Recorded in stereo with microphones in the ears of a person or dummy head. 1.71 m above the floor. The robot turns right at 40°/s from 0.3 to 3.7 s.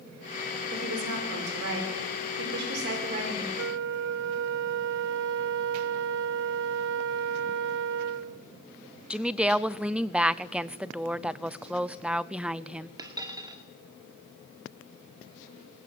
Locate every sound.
0.7 s a woman speaking: 145° right, 5.5 m; by 3.5 s 35° right, 5.5 m
3.6 s a flute: 75° right (ahead or behind), 0.5 m; by 8.4 s 70° right (ahead or behind), 0.5 m
9.1 s a woman speaking: centre (ahead or behind), 0.6 m
13.0 s a dropped coin: 20° right (ahead or behind), 2 m